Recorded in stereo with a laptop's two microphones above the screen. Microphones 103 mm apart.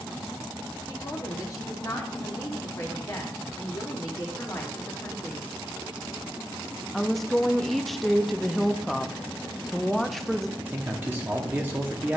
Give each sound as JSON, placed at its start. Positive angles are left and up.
{"t": 0.9, "sound": "a woman speaking", "side_deg": 40, "distance_m": 2.0}
{"t": 6.9, "sound": "a woman speaking", "side_deg": 5, "distance_m": 0.6}
{"t": 10.6, "sound": "a man speaking", "side_deg": -20, "distance_m": 0.7}